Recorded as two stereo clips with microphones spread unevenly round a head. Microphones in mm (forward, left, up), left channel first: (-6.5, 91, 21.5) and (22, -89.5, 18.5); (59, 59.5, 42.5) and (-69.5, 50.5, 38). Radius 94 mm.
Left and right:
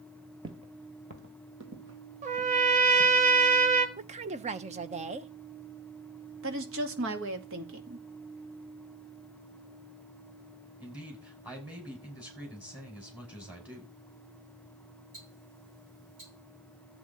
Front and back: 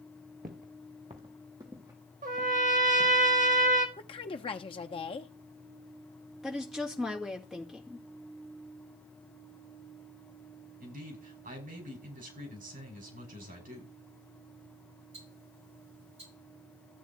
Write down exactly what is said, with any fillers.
What kind of writers are they? That is just my way of thinking. Indeed, I may be indiscreet in saying as much as I do.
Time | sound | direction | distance
0.4 | footsteps | 140° right | 1.5 m
2.2 | a trumpet | 135° right | 1.3 m
4.0 | a woman speaking | 40° right | 1.0 m
6.4 | a woman speaking | 85° right | 2 m
10.8 | a man speaking | 165° right | 6 m
15.1 | ticking | 130° right | 9 m